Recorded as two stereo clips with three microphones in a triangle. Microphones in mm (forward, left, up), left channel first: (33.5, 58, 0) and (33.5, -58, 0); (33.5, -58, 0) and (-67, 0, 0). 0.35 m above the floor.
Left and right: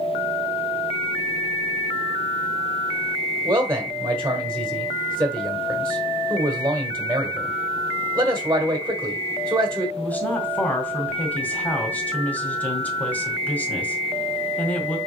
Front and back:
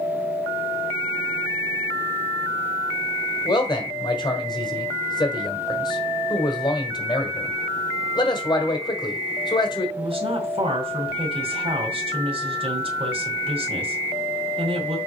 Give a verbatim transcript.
"Well then, my charming Zizi," said the young prince, who was longing to marry her, "let us ride away quickly, so as to..." It was not far from Peggy's house to Missus Dunn's place of business, and it would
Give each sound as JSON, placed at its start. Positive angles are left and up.
{"t": 3.5, "sound": "a man speaking", "azimuth_deg": -40, "distance_m": 1.6}
{"t": 10.0, "sound": "a woman speaking", "azimuth_deg": 165, "distance_m": 1.9}